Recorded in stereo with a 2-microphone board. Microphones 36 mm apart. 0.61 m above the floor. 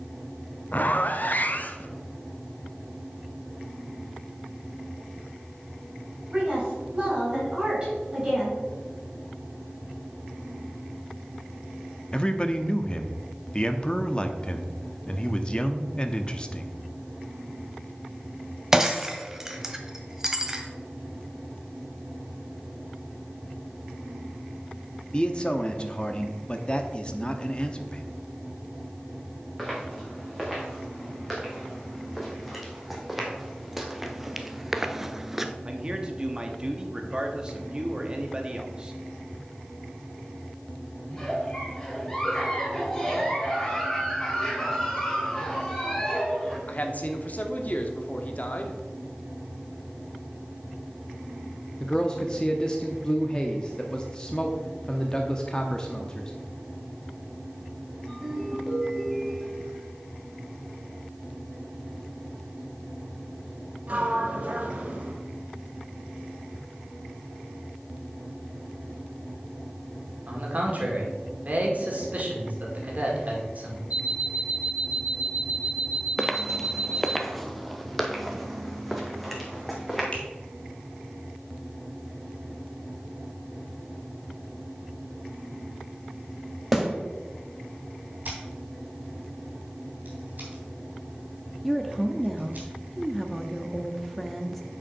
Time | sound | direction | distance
0.7 | a zipper | 55° left (ahead or behind) | 0.6 m
6.3 | a woman speaking | 25° right (ahead or behind) | 3.5 m
12.1 | a man speaking | 30° left (ahead or behind) | 0.7 m
18.7 | breaking glass | 15° right (ahead or behind) | 1.0 m
25.1 | a man speaking | 30° left (ahead or behind) | 0.8 m
29.6 | footsteps | 5° right (ahead or behind) | 4 m
35.6 | a man speaking | 25° right (ahead or behind) | 1.0 m
41.1 | a giggle | 15° left (ahead or behind) | 2.5 m
46.7 | a man speaking | 50° left (ahead or behind) | 1.0 m
51.8 | a man speaking | 25° left (ahead or behind) | 0.7 m
58.1 | a ringtone | centre (ahead or behind) | 2.5 m
63.9 | a sliding door | 45° right (ahead or behind) | 1.3 m
70.3 | a man speaking | 45° right (ahead or behind) | 2 m
73.9 | an alarm clock | 40° right (ahead or behind) | 3 m
76.2 | footsteps | centre (ahead or behind) | 0.6 m
80.1 | a finger snap | 30° left (ahead or behind) | 2.5 m
86.7 | a snare drum | 5° right (ahead or behind) | 1.6 m
88.2 | scissors | 55° right (ahead or behind) | 3.5 m
91.6 | a woman speaking | 5° left (ahead or behind) | 0.6 m